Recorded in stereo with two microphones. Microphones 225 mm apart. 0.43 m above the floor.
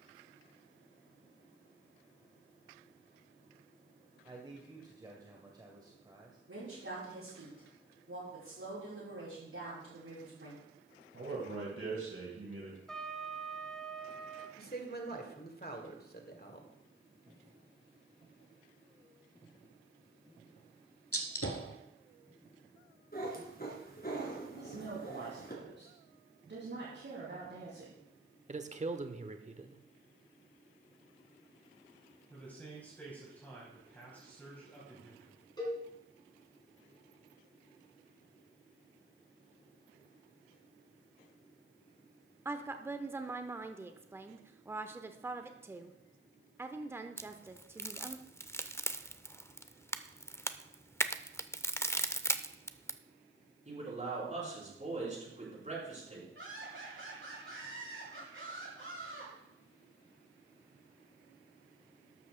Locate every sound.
4.2 s a man speaking: 20° right (ahead or behind), 1.7 m
6.5 s a woman speaking: 75° right (ahead or behind), 7.5 m
11.1 s a man speaking: 70° right (ahead or behind), 3 m
12.9 s a trumpet: 5° left (ahead or behind), 0.9 m
14.6 s a man speaking: 40° left (ahead or behind), 1.9 m
21.1 s a gunshot: 85° left, 1.8 m
23.1 s a cat meowing: 40° left (ahead or behind), 3 m
24.5 s a woman speaking: 55° right (ahead or behind), 3 m
28.5 s a man speaking: 30° right (ahead or behind), 1.0 m
32.3 s a man speaking: 5° left (ahead or behind), 3 m
35.6 s a cowbell: 20° left (ahead or behind), 3.5 m
42.5 s a woman speaking: 10° right (ahead or behind), 0.8 m
47.2 s a crack: 10° left (ahead or behind), 0.5 m
53.6 s a man speaking: 30° right (ahead or behind), 6 m
56.4 s laughter: 65° right (ahead or behind), 7.5 m